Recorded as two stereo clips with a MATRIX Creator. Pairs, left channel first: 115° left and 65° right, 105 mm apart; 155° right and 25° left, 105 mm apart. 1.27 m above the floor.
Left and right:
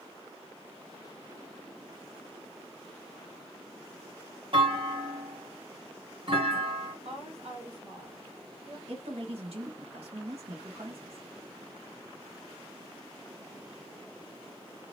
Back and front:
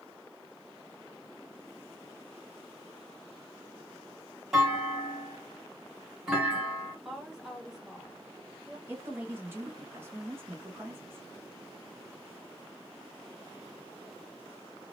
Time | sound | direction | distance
4.5 | a clunk | 65° right | 1.7 m
7.0 | a woman speaking | 65° right | 1.8 m
8.9 | a woman speaking | 45° right | 1.5 m